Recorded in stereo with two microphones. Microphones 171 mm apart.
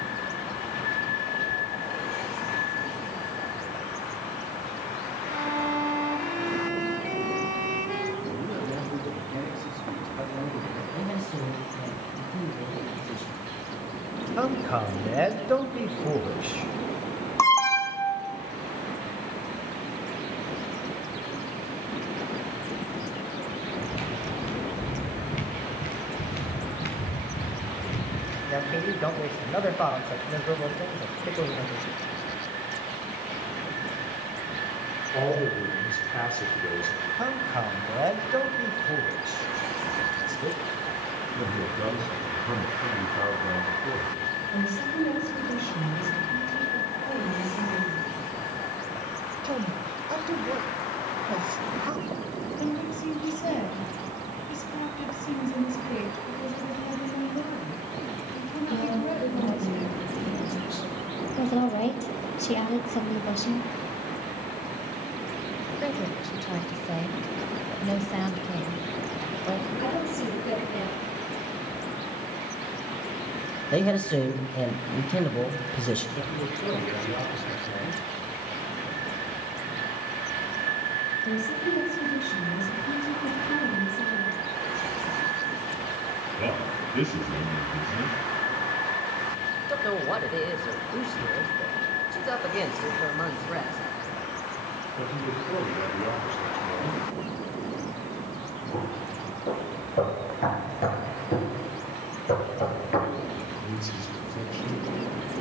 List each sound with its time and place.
5.3 s a violin: 50° right (ahead or behind), 2.5 m
8.2 s a man speaking: 25° right (ahead or behind), 5.5 m
10.9 s a man speaking: 15° left (ahead or behind), 2.0 m
14.4 s a man speaking: 10° right (ahead or behind), 1.1 m
17.4 s an alarm: 15° left (ahead or behind), 0.7 m
23.8 s footsteps: 30° left (ahead or behind), 3 m; by 28.4 s 80° left, 2 m
28.5 s a man speaking: 10° left (ahead or behind), 1.4 m
35.1 s a man speaking: 10° left (ahead or behind), 2.5 m
37.2 s a man speaking: 25° right (ahead or behind), 1.3 m
41.4 s a man speaking: 25° right (ahead or behind), 3 m
44.5 s a woman speaking: 70° left (ahead or behind), 7.5 m
49.4 s a woman speaking: 30° right (ahead or behind), 0.9 m
52.6 s a woman speaking: 45° left (ahead or behind), 1.8 m
58.7 s a woman speaking: 65° left (ahead or behind), 9 m
61.4 s a woman speaking: 40° left (ahead or behind), 1.1 m
65.8 s a woman speaking: centre (ahead or behind), 1.2 m
69.8 s a woman speaking: 65° left (ahead or behind), 3.5 m
73.7 s a man speaking: 5° left (ahead or behind), 0.9 m
76.2 s a man speaking: 75° left (ahead or behind), 4.5 m
81.2 s a woman speaking: 75° left (ahead or behind), 6.5 m
86.4 s a man speaking: 40° right (ahead or behind), 2 m
89.7 s a woman speaking: centre (ahead or behind), 1.0 m
95.0 s a man speaking: 45° left (ahead or behind), 3.5 m
98.7 s knocking: 55° left (ahead or behind), 6 m
103.3 s a man speaking: 30° right (ahead or behind), 5.5 m